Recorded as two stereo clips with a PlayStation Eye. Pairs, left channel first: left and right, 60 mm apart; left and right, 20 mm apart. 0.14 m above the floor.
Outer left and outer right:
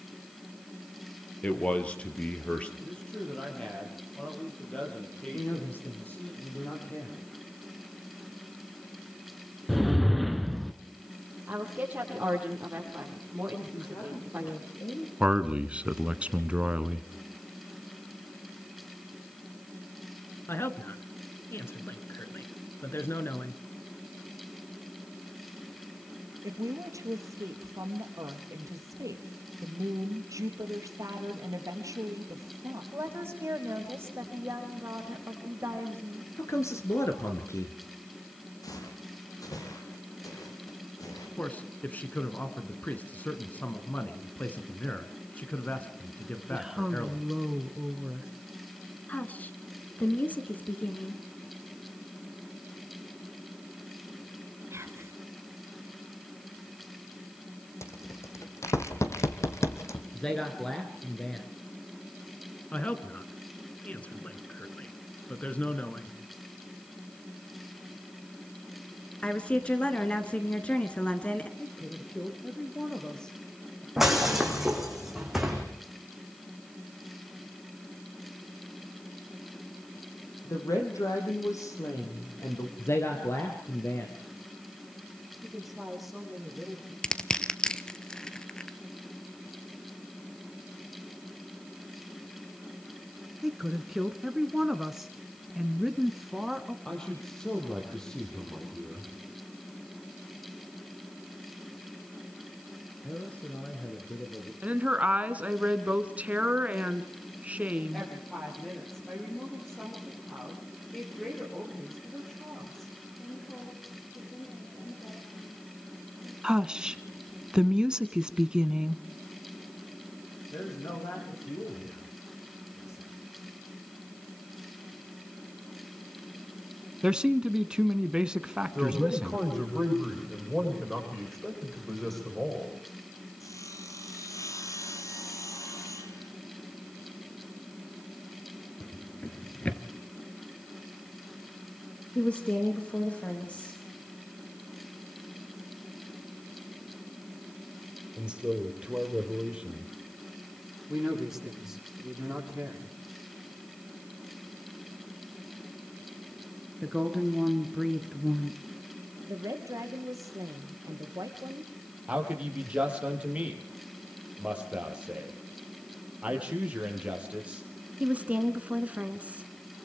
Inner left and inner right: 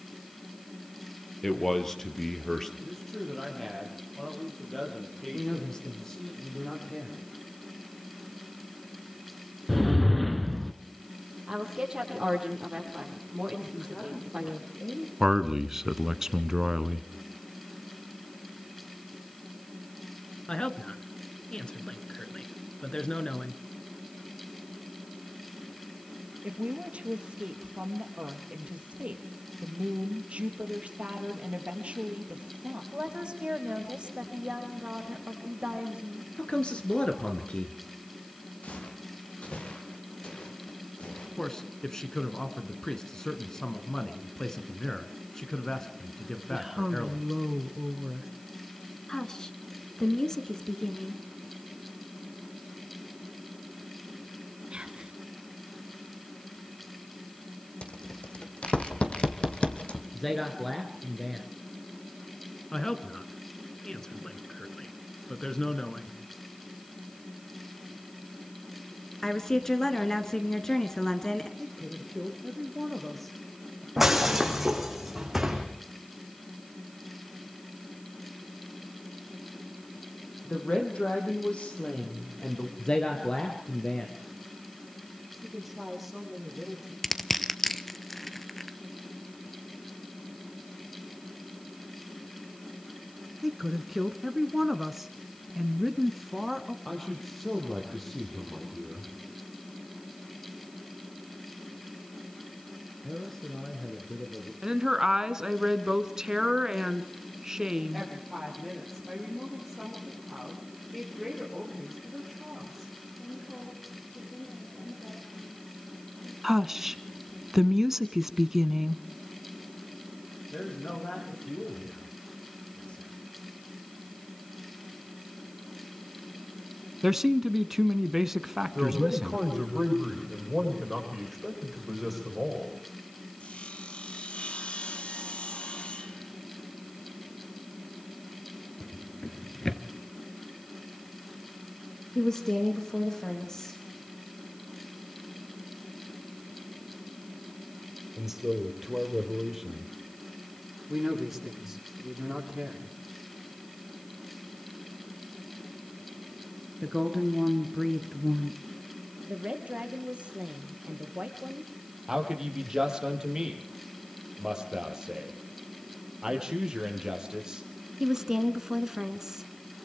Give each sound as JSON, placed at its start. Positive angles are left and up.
{"t": 1.4, "sound": "a man speaking", "side_deg": 20, "distance_m": 2.5}
{"t": 2.8, "sound": "a man speaking", "side_deg": 15, "distance_m": 3.5}
{"t": 5.3, "sound": "a man speaking", "side_deg": 35, "distance_m": 5.5}
{"t": 9.7, "sound": "a whoosh", "side_deg": 0, "distance_m": 0.9}
{"t": 11.5, "sound": "a woman speaking", "side_deg": -30, "distance_m": 5.0}
{"t": 13.5, "sound": "a woman speaking", "side_deg": 60, "distance_m": 5.0}
{"t": 15.2, "sound": "a man speaking", "side_deg": -20, "distance_m": 1.1}
{"t": 20.5, "sound": "a woman speaking", "side_deg": 45, "distance_m": 1.5}
{"t": 26.4, "sound": "a woman speaking", "side_deg": -65, "distance_m": 3.5}
{"t": 32.9, "sound": "a woman speaking", "side_deg": -40, "distance_m": 7.0}
{"t": 36.4, "sound": "a man speaking", "side_deg": 55, "distance_m": 3.0}
{"t": 38.6, "sound": "footsteps", "side_deg": 80, "distance_m": 5.0}
{"t": 41.4, "sound": "a man speaking", "side_deg": 30, "distance_m": 1.8}
{"t": 46.5, "sound": "a woman speaking", "side_deg": -10, "distance_m": 1.6}
{"t": 49.1, "sound": "a woman speaking", "side_deg": 30, "distance_m": 1.9}
{"t": 54.7, "sound": "whispering", "side_deg": -50, "distance_m": 1.7}
{"t": 57.8, "sound": "a rattle", "side_deg": 55, "distance_m": 1.8}
{"t": 60.1, "sound": "a man speaking", "side_deg": 15, "distance_m": 1.9}
{"t": 62.7, "sound": "a woman speaking", "side_deg": 25, "distance_m": 1.9}
{"t": 69.2, "sound": "a woman speaking", "side_deg": 20, "distance_m": 2.0}
{"t": 71.6, "sound": "a woman speaking", "side_deg": 10, "distance_m": 2.5}
{"t": 74.0, "sound": "breaking glass", "side_deg": -5, "distance_m": 4.0}
{"t": 80.5, "sound": "a woman speaking", "side_deg": 65, "distance_m": 5.0}
{"t": 82.8, "sound": "a man speaking", "side_deg": 45, "distance_m": 2.5}
{"t": 85.4, "sound": "a woman speaking", "side_deg": -5, "distance_m": 6.5}
{"t": 87.0, "sound": "crushing", "side_deg": 15, "distance_m": 0.9}
{"t": 93.4, "sound": "a woman speaking", "side_deg": -5, "distance_m": 1.2}
{"t": 96.8, "sound": "a man speaking", "side_deg": 10, "distance_m": 5.0}
{"t": 103.0, "sound": "a man speaking", "side_deg": 25, "distance_m": 2.5}
{"t": 104.6, "sound": "a woman speaking", "side_deg": -25, "distance_m": 1.6}
{"t": 107.9, "sound": "a woman speaking", "side_deg": 5, "distance_m": 4.5}
{"t": 113.2, "sound": "a woman speaking", "side_deg": 45, "distance_m": 8.0}
{"t": 116.4, "sound": "a woman speaking", "side_deg": -15, "distance_m": 1.0}
{"t": 120.5, "sound": "a man speaking", "side_deg": 60, "distance_m": 8.0}
{"t": 127.0, "sound": "a man speaking", "side_deg": -15, "distance_m": 1.0}
{"t": 128.8, "sound": "a man speaking", "side_deg": 5, "distance_m": 9.0}
{"t": 133.4, "sound": "sawing", "side_deg": 65, "distance_m": 2.0}
{"t": 138.8, "sound": "a drawer", "side_deg": 25, "distance_m": 1.6}
{"t": 142.2, "sound": "a woman speaking", "side_deg": 25, "distance_m": 6.0}
{"t": 148.2, "sound": "a man speaking", "side_deg": -15, "distance_m": 3.5}
{"t": 150.9, "sound": "a man speaking", "side_deg": -5, "distance_m": 8.0}
{"t": 156.8, "sound": "a woman speaking", "side_deg": -5, "distance_m": 2.0}
{"t": 159.2, "sound": "a woman speaking", "side_deg": -65, "distance_m": 3.0}
{"t": 162.1, "sound": "a man speaking", "side_deg": -20, "distance_m": 4.0}
{"t": 168.0, "sound": "a woman speaking", "side_deg": -25, "distance_m": 1.2}